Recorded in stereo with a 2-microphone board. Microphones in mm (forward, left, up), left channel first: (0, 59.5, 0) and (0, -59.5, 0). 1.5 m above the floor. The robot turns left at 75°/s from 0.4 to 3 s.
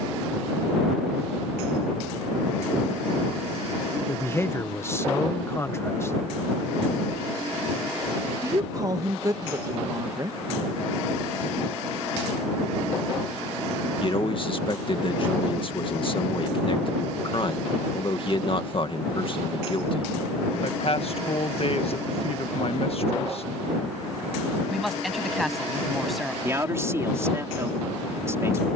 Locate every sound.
4.1 s a man speaking: 20° left (ahead or behind)
8.4 s a woman speaking: 30° right (ahead or behind)
14.0 s a man speaking: 45° left (ahead or behind)
20.6 s a man speaking: 55° left (ahead or behind)
24.7 s a man speaking: centre (ahead or behind)
26.4 s a man speaking: 25° right (ahead or behind)